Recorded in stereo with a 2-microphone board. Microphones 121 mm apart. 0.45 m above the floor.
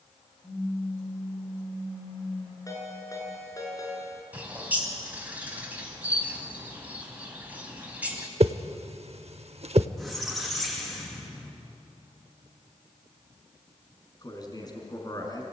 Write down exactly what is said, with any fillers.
Coisas dentro do corpo.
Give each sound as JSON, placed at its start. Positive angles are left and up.
{"t": 0.4, "sound": "a pop", "side_deg": 30, "distance_m": 9.5}
{"t": 2.7, "sound": "a ringtone", "side_deg": 30, "distance_m": 5.0}
{"t": 4.3, "sound": "a bird", "side_deg": -15, "distance_m": 3.0}
{"t": 8.4, "sound": "a whoosh", "side_deg": -60, "distance_m": 0.7}
{"t": 10.0, "sound": "a squeak", "side_deg": 0, "distance_m": 5.0}
{"t": 14.2, "sound": "a man speaking", "side_deg": 35, "distance_m": 4.5}